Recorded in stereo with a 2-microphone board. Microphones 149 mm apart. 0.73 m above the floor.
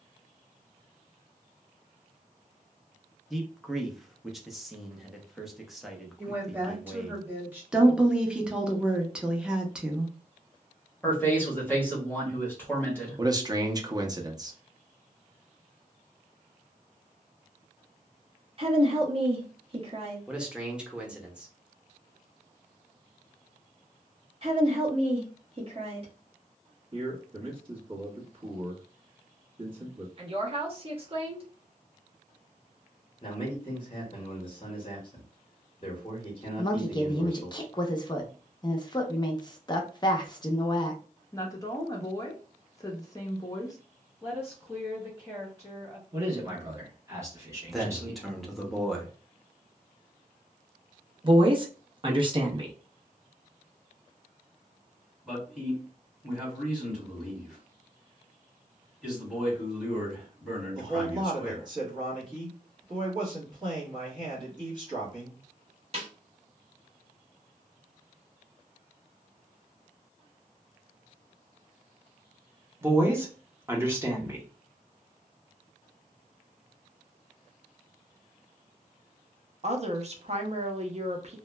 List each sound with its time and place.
3.3 s a man speaking: centre (ahead or behind), 0.6 m
6.2 s a woman speaking: 15° right (ahead or behind), 1.6 m
7.7 s a woman speaking: 5° right (ahead or behind), 0.6 m
11.0 s a man speaking: 15° left (ahead or behind), 1.1 m
13.2 s a man speaking: 25° right (ahead or behind), 0.5 m
18.6 s a woman speaking: 40° right (ahead or behind), 0.9 m
20.3 s a man speaking: 5° right (ahead or behind), 0.7 m
24.4 s a woman speaking: 40° right (ahead or behind), 1.3 m
26.9 s a man speaking: 35° right (ahead or behind), 1.3 m
30.2 s a woman speaking: 40° right (ahead or behind), 0.9 m
33.2 s a man speaking: 35° left (ahead or behind), 1.0 m
36.6 s a woman speaking: 30° left (ahead or behind), 0.5 m
41.3 s a woman speaking: 25° left (ahead or behind), 0.5 m
44.2 s a woman speaking: 20° left (ahead or behind), 1.0 m
46.1 s a man speaking: 20° right (ahead or behind), 1.0 m
47.7 s a man speaking: centre (ahead or behind), 0.7 m
51.2 s a woman speaking: 35° right (ahead or behind), 0.6 m
55.2 s a man speaking: 5° right (ahead or behind), 1.5 m
60.8 s a man speaking: 30° right (ahead or behind), 1.4 m
65.9 s a snare drum: 40° right (ahead or behind), 0.9 m
72.8 s a woman speaking: 15° right (ahead or behind), 0.8 m
79.6 s a woman speaking: 45° right (ahead or behind), 0.6 m